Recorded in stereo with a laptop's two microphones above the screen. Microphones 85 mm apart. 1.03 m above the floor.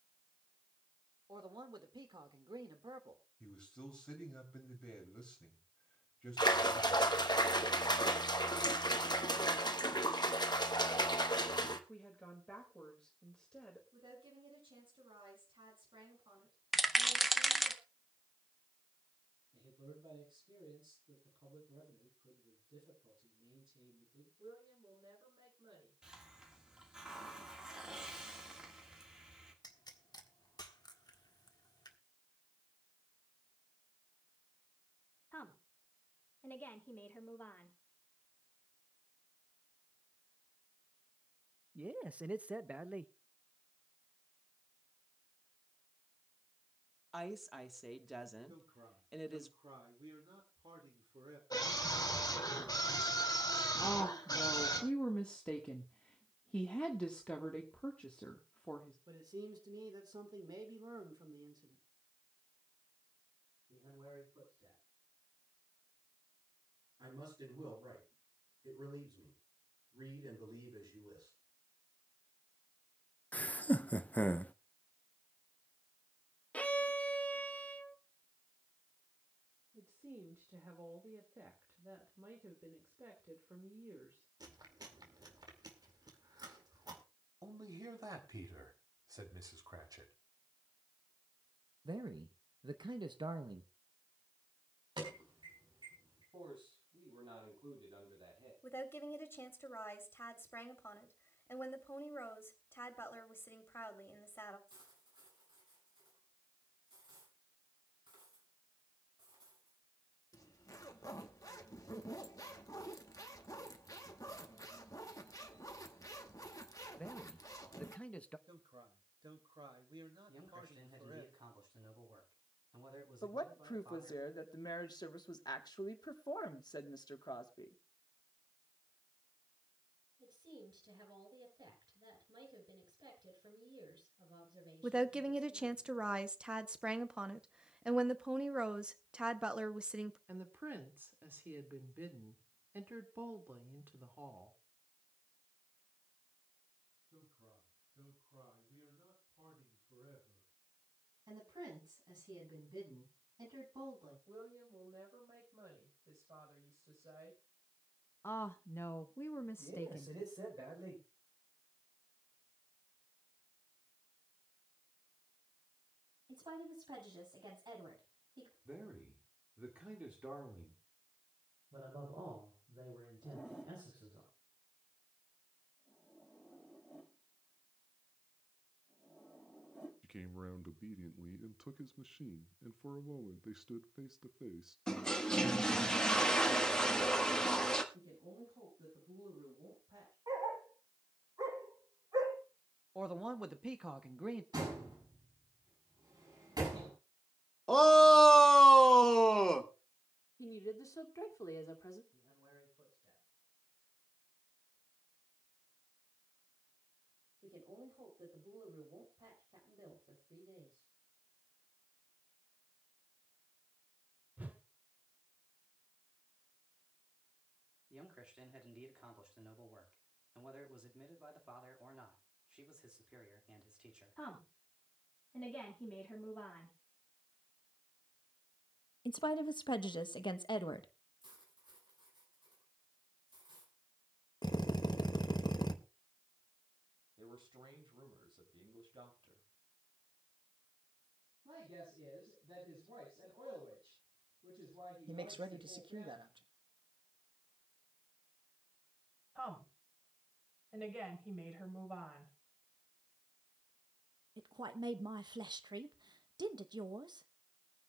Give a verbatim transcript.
Or the one with the peacock in green and purple. He was still sitting up in the bed listening. Just we had gone backwards instead. Without giving it a chance to rise, Tad sprang upon it. They had learned by experience that the public revenue could with difficulty maintain the dig. William will never make money. Come. And again, he made her move on. Yes, and it said badly. Ice, I say, doesn't. Don't cry. And it Don't is. cry. We are not parting forever. Oh, no. We were mistaken. He had discovered a purchaser for his. But it seems to me that something may be learned from the incident. The unwary footstep. I must and will write. It relieves me. Read and believe as you list. It seemed to have all the effect that might have been expected from years. Only hear that, Peter, said Missus Cratchit. Very. The kindest darling. Of course, we were not included under that head. Without giving it a chance to rise, Tad sprang upon it, and when the pony rose, Tad Butler was sitting proudly in the saddle. Very. The kindest dar- Don't cry. Don't cry. We are not Young Christian had indeed accomplished a noble work. And whether it was but what proof was there that the marriage service was actually performed, said Mister Crosby. It seemed to have all the effect that might have been expected from years of observation. Without giving it a chance to rise, Tad sprang upon it, and when the pony rose, Tad Butler was sitting... And the prince, as he had been bidden, entered boldly into the hall. Don't cry, don't cry, we are not parting forever. And the prince, as he had been bidden, entered boldly. William will never make money, his father used to say. Ah, no, we were mistaken. Yes, it is said badly. In spite of his prejudice against Edward, he... Very. The kindest darling. But above all, they were intent on Essex's own. He came round obediently and took his machine, and for a moment they stood face to face. We can only hope that the Boolaroo won't pack. Or the one with the peacock in green. Oh! He needed this so dreadfully as a present. The unwary footstep. We can only hope that the Boolaroo won't patch Captain Bill for three days. The young Christian had indeed accomplished a noble work, and whether it was admitted by the father or not, she was his superior and his teacher. Come. And again he made her move on. In spite of his prejudice against Edward. There were strange rumors of the English doctor. My guess is that his wife's an oil witch, which is why he, he makes ready to secure that object. Come. And again he made her move on. It quite made my flesh creep, didn't it yours?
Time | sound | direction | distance
1.3 | a man speaking | 60° right (ahead or behind) | 1.8 m
3.4 | a man speaking | 10° left (ahead or behind) | 3 m
6.4 | a splash | 55° left (ahead or behind) | 0.9 m
11.9 | a woman speaking | 10° left (ahead or behind) | 1.9 m
13.9 | a woman speaking | 80° right | 6 m
16.7 | a rattle | centre (ahead or behind) | 0.6 m
19.5 | a man speaking | 70° right (ahead or behind) | 7.5 m
24.4 | a woman speaking | 70° right (ahead or behind) | 9.5 m
26.0 | a hiss | 10° right (ahead or behind) | 1.7 m
29.6 | a pop | 55° left (ahead or behind) | 1.2 m
35.3 | a woman speaking | 20° left (ahead or behind) | 2 m
41.8 | a man speaking | 15° right (ahead or behind) | 0.6 m
47.1 | a woman speaking | centre (ahead or behind) | 1.3 m
48.5 | a man speaking | 70° right (ahead or behind) | 2 m
51.5 | a scream | 50° left (ahead or behind) | 3 m
53.8 | a woman speaking | 15° left (ahead or behind) | 1.5 m
59.1 | a man speaking | 55° right (ahead or behind) | 1.6 m
63.7 | a man speaking | 60° right (ahead or behind) | 8 m
67.0 | a man speaking | 60° right (ahead or behind) | 9 m
73.3 | laughter | 20° left (ahead or behind) | 0.6 m
76.5 | a violin | 15° left (ahead or behind) | 0.8 m
79.7 | a woman speaking | 30° right (ahead or behind) | 2.0 m
84.4 | chewing | 50° right (ahead or behind) | 2 m
87.4 | a man speaking | 50° right (ahead or behind) | 3 m
91.8 | a man speaking | 65° right (ahead or behind) | 0.8 m
95.0 | an alarm | 70° right (ahead or behind) | 4 m
96.3 | a man speaking | 85° right | 6.5 m
98.6 | a woman speaking | 30° left (ahead or behind) | 2.5 m
104.7 | cutlery clinking | 70° right (ahead or behind) | 6.5 m
110.3 | a zipper | 40° left (ahead or behind) | 1.0 m
117.0 | a man speaking | 15° left (ahead or behind) | 0.9 m
118.5 | a man speaking | 65° right (ahead or behind) | 2 m
120.3 | a man speaking | 65° right (ahead or behind) | 7 m
123.2 | a woman speaking | 55° left (ahead or behind) | 1.1 m
130.2 | a woman speaking | 60° right (ahead or behind) | 8 m
134.8 | a woman speaking | 10° right (ahead or behind) | 0.6 m
140.3 | a woman speaking | 25° right (ahead or behind) | 2 m
147.1 | a man speaking | 70° right (ahead or behind) | 6 m
151.3 | a woman speaking | 60° right (ahead or behind) | 7 m
154.3 | a woman speaking | 55° right (ahead or behind) | 4.5 m
158.2 | a woman speaking | 30° left (ahead or behind) | 0.6 m
159.6 | a man speaking | 50° right (ahead or behind) | 4.5 m
166.3 | a woman speaking | 65° right (ahead or behind) | 6.5 m
168.7 | a man speaking | 20° right (ahead or behind) | 2.0 m
171.7 | a man speaking | 60° right (ahead or behind) | 4.5 m
173.2 | a zipper | 5° right (ahead or behind) | 5 m
180.0 | a man speaking | 5° right (ahead or behind) | 0.6 m
184.9 | a toilet flushing | 10° left (ahead or behind) | 1.5 m
187.9 | a woman speaking | 75° right (ahead or behind) | 6.5 m
190.3 | a dog barking | 50° right (ahead or behind) | 6 m
192.9 | a man speaking | 10° right (ahead or behind) | 0.7 m
194.5 | a door slam | 60° right (ahead or behind) | 7 m
197.7 | a shout | 5° left (ahead or behind) | 1.2 m
200.4 | a woman speaking | 40° left (ahead or behind) | 2 m
202.1 | a man speaking | 55° right (ahead or behind) | 4.5 m
207.4 | a woman speaking | 65° right (ahead or behind) | 3 m
214.4 | a whoosh | 20° right (ahead or behind) | 1.1 m
217.9 | a man speaking | 10° right (ahead or behind) | 2.0 m
224.2 | a woman speaking | 15° left (ahead or behind) | 1.9 m
229.1 | a woman speaking | 70° left (ahead or behind) | 1.0 m
231.2 | cutlery clinking | 70° right (ahead or behind) | 5 m
234.4 | a drill | 55° left (ahead or behind) | 0.8 m
237.2 | a man speaking | 75° right (ahead or behind) | 3 m
241.4 | a woman speaking | 90° right | 7.5 m
245.1 | a man speaking | 75° right (ahead or behind) | 1.1 m
249.3 | a woman speaking | 10° right (ahead or behind) | 4.5 m
254.4 | a woman speaking | 60° right (ahead or behind) | 0.8 m